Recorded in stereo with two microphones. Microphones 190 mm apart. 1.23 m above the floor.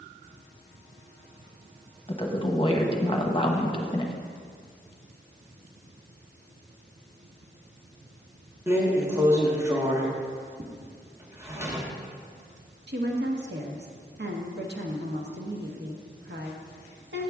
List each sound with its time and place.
2.1 s a woman speaking: 30° left (ahead or behind), 1.0 m
8.7 s a drawer: 15° right (ahead or behind), 1.2 m
12.9 s a woman speaking: 65° right (ahead or behind), 1.2 m